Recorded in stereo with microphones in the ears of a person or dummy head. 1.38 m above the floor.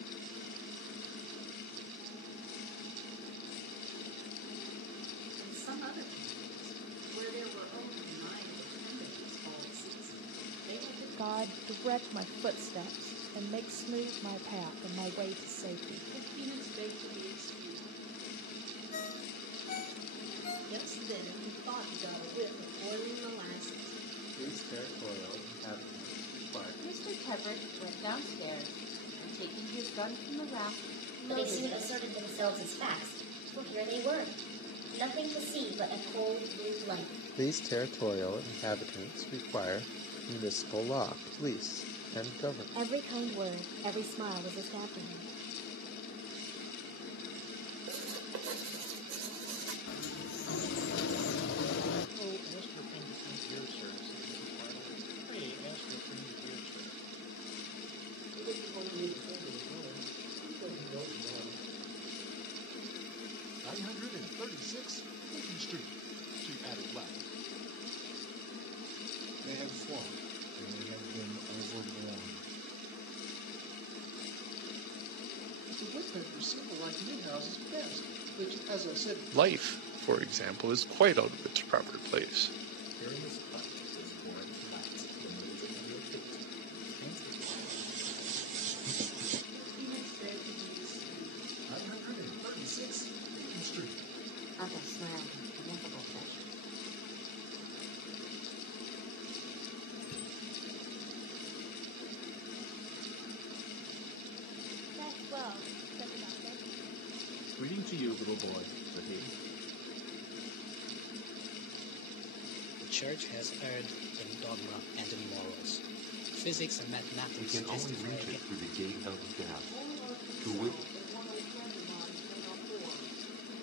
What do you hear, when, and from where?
5.4 s a woman speaking: 65° right (ahead or behind), 5.5 m
11.2 s a woman speaking: 40° right (ahead or behind), 0.8 m
16.1 s a woman speaking: 45° right (ahead or behind), 4 m
18.9 s a ringtone: 40° left (ahead or behind), 3 m
20.7 s a woman speaking: 50° right (ahead or behind), 9 m
24.4 s a man speaking: 20° left (ahead or behind), 2.5 m
26.8 s a woman speaking: 25° left (ahead or behind), 2.5 m
31.3 s a woman speaking: 40° right (ahead or behind), 7 m
37.4 s a man speaking: 20° left (ahead or behind), 0.6 m
42.8 s a woman speaking: 30° right (ahead or behind), 1.4 m
47.9 s writing: 75° right (ahead or behind), 5 m
49.9 s a sliding door: 65° left (ahead or behind), 0.7 m
52.2 s a man speaking: 30° left (ahead or behind), 1.5 m
58.4 s a man speaking: 35° right (ahead or behind), 6.5 m
63.6 s a man speaking: centre (ahead or behind), 1.1 m
69.4 s a man speaking: 35° right (ahead or behind), 2.5 m
75.7 s a man speaking: 45° right (ahead or behind), 3.5 m
79.3 s a man speaking: 65° right (ahead or behind), 0.5 m
83.0 s a man speaking: 55° left (ahead or behind), 5 m
87.4 s scissors: 45° right (ahead or behind), 0.8 m
89.5 s a woman speaking: 70° right (ahead or behind), 8.5 m
91.7 s a man speaking: 65° right (ahead or behind), 7.5 m
94.6 s a woman speaking: 15° left (ahead or behind), 6 m
100.0 s a bicycle bell: 45° left (ahead or behind), 6 m
105.0 s a woman speaking: 25° right (ahead or behind), 1.5 m
107.6 s a man speaking: 70° left (ahead or behind), 1.4 m
112.8 s a man speaking: 40° left (ahead or behind), 1.0 m
117.4 s a man speaking: 15° right (ahead or behind), 3 m
119.7 s a woman speaking: 25° left (ahead or behind), 4.5 m